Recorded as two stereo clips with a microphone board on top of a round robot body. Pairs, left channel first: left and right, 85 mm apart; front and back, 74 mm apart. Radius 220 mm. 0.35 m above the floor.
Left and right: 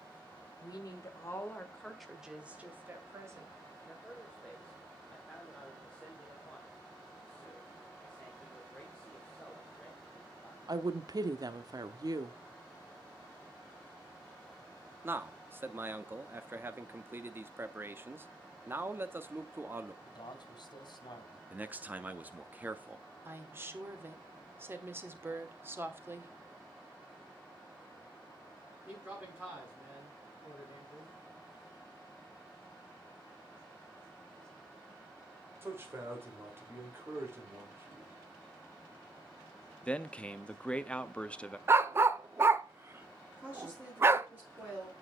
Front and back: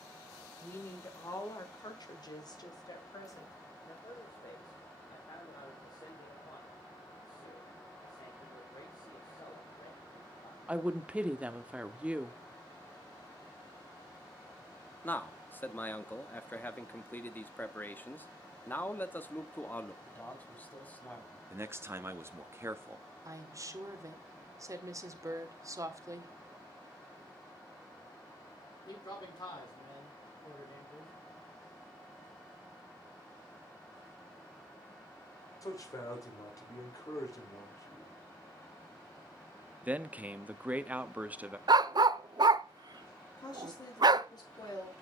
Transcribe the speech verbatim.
We need all our cartridges just at present. The other space, I found out to send it apart. So, exactly what rates you so I wouldn't pity them if I were you. Now, said my uncle, after having completed these preparations, now let us look to Alu. The dogs were still snarling. The next time I was more careful. I am sure of it, said Missus Bird softly. Keep dropping ties, man, ordered Andrew. Such failed not to be encouraged in one feud. Then came the great outburst of Cautiously the coil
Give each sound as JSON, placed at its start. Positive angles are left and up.
{"t": 0.6, "sound": "a woman speaking", "azimuth_deg": 55, "distance_m": 2.5}
{"t": 3.8, "sound": "a man speaking", "azimuth_deg": 10, "distance_m": 2.5}
{"t": 10.7, "sound": "a woman speaking", "azimuth_deg": -110, "distance_m": 1.2}
{"t": 15.0, "sound": "a man speaking", "azimuth_deg": -45, "distance_m": 1.2}
{"t": 20.0, "sound": "a man speaking", "azimuth_deg": 65, "distance_m": 2.5}
{"t": 21.5, "sound": "a man speaking", "azimuth_deg": -150, "distance_m": 0.9}
{"t": 23.2, "sound": "a woman speaking", "azimuth_deg": -145, "distance_m": 1.8}
{"t": 28.9, "sound": "a man speaking", "azimuth_deg": -20, "distance_m": 6.5}
{"t": 35.6, "sound": "a man speaking", "azimuth_deg": -30, "distance_m": 3.0}
{"t": 39.8, "sound": "a man speaking", "azimuth_deg": 145, "distance_m": 1.0}
{"t": 41.7, "sound": "a dog barking", "azimuth_deg": -150, "distance_m": 0.5}
{"t": 43.4, "sound": "a woman speaking", "azimuth_deg": -20, "distance_m": 7.0}